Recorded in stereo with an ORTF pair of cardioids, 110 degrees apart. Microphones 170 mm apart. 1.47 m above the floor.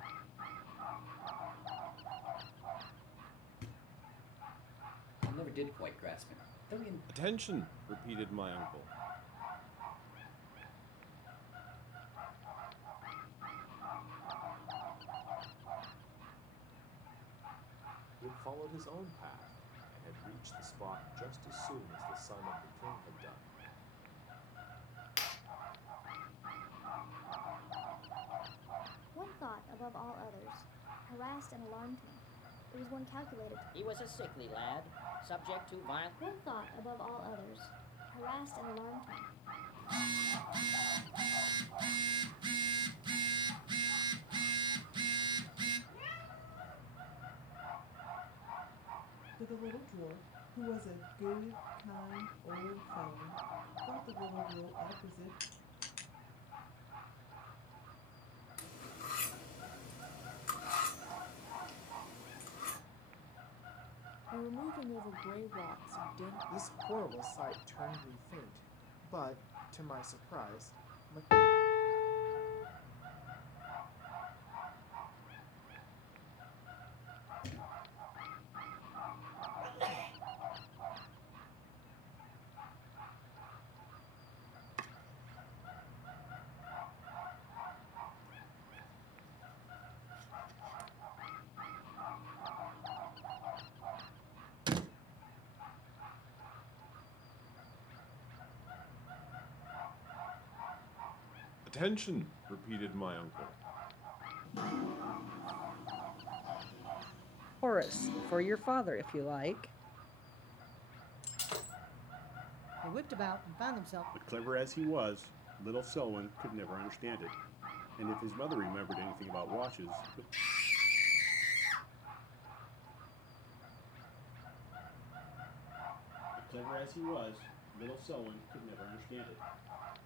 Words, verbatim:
I never did quite grasp it. Attention! Repeated my uncle. He had followed his own path and had reached the spot just as soon as the son of the king had done. One thought, above all others, harassed and alarmed me. It was one calculated. He was a sickly lad, subject to violence. One thought, above all others, harassed and alarmed me. To the little dwarf, who was a good, kind, old fellow, thought the little girl opposite. I removed him over gray rocks and dent. This horrible sight turned me faint, but, to my surprise, my... Attention! Repeated my uncle. Horace, for your father, if you like. They whipped about and found themselves. But clever as he was, little Selwyn could never understand it. And if his mother remembered anything about watches... But... but clever as he was, little Selwyn could never understand it.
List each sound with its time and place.
3.6 s a thud: 65° left, 6 m
5.3 s a man speaking: 50° left, 3.5 m
7.1 s a man speaking: 45° right, 0.7 m
18.2 s a man speaking: 20° right, 1.9 m
25.2 s a clap: 45° left, 3 m
29.1 s a woman speaking: 20° left, 1.0 m
33.7 s a man speaking: 30° left, 1.1 m
36.2 s a woman speaking: 30° left, 2 m
39.8 s a phone buzzing: 25° right, 1.7 m
45.9 s a cat meowing: 45° left, 3.5 m
49.4 s a woman speaking: 60° left, 3 m
55.4 s crushing: 65° left, 6 m
58.6 s cutlery clinking: 60° left, 4.5 m
64.3 s a woman speaking: 35° left, 1.0 m
66.5 s a man speaking: 20° left, 1.4 m
71.3 s a piano: 60° left, 0.6 m
77.4 s a thud: 60° left, 5.5 m
79.6 s a sneeze: 40° right, 1.7 m
84.8 s chopping: 50° right, 1.0 m
94.7 s a door slam: 25° right, 0.9 m
101.7 s a man speaking: 5° left, 1.5 m
104.5 s dripping: 35° left, 3 m
107.6 s a woman speaking: 5° left, 0.6 m
111.2 s breaking glass: 40° left, 4.5 m
112.8 s a man speaking: 65° right, 0.7 m
114.1 s a man speaking: 20° right, 0.9 m
120.3 s a scream: 50° left, 4.5 m
126.4 s a man speaking: 25° left, 2.5 m